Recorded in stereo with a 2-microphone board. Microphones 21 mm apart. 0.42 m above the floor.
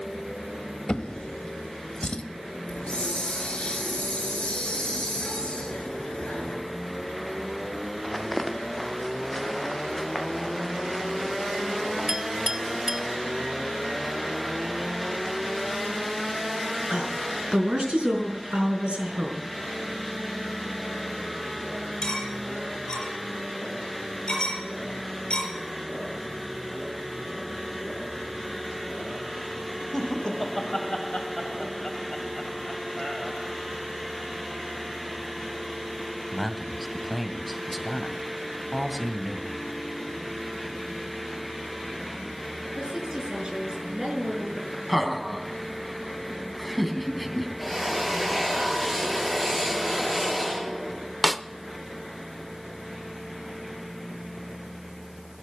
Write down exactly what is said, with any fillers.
The worst is over, all of us at home. Mountains, the plains, the sky, all seem new. For sixty centuries, men and women...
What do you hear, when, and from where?
0.9 s a drawer: 60° left (ahead or behind), 1.1 m
2.7 s a hiss: 70° left (ahead or behind), 4 m
8.0 s footsteps: 20° left (ahead or behind), 2.5 m
12.1 s a clink: 25° right (ahead or behind), 0.9 m
16.9 s a woman speaking: 80° right, 4.5 m
22.0 s cutlery clinking: 45° left (ahead or behind), 6 m
29.9 s laughter: 45° left (ahead or behind), 1.9 m
36.3 s a man speaking: centre (ahead or behind), 2 m
42.8 s a woman speaking: 55° right (ahead or behind), 5 m
44.9 s laughter: 10° right (ahead or behind), 3 m
47.6 s a drill: 15° right (ahead or behind), 9 m
51.2 s a snare drum: 10° right (ahead or behind), 0.7 m